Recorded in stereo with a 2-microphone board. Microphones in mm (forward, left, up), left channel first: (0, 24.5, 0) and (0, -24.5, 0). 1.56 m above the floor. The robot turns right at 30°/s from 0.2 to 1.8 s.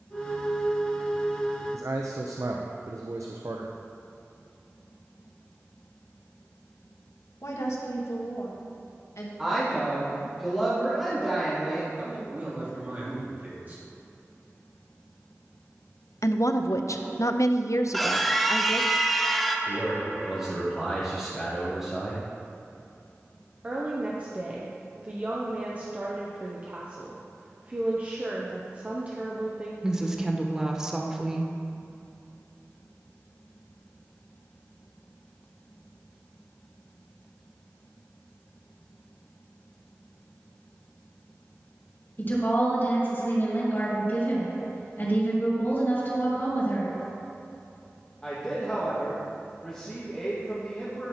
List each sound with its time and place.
1.7 s a man speaking: 80° right, 0.6 m
7.4 s a woman speaking: 70° left (ahead or behind), 1.5 m
9.4 s a woman speaking: 5° right (ahead or behind), 2.5 m
12.0 s a man speaking: 40° right (ahead or behind), 2.5 m
16.2 s a woman speaking: 85° left, 0.5 m
17.9 s a scream: centre (ahead or behind), 0.8 m
19.7 s a man speaking: 5° right (ahead or behind), 1.2 m
23.6 s a woman speaking: 25° right (ahead or behind), 0.8 m
29.8 s a woman speaking: 10° right (ahead or behind), 0.9 m
42.2 s a woman speaking: 40° left (ahead or behind), 2.5 m
48.2 s a man speaking: 10° left (ahead or behind), 1.4 m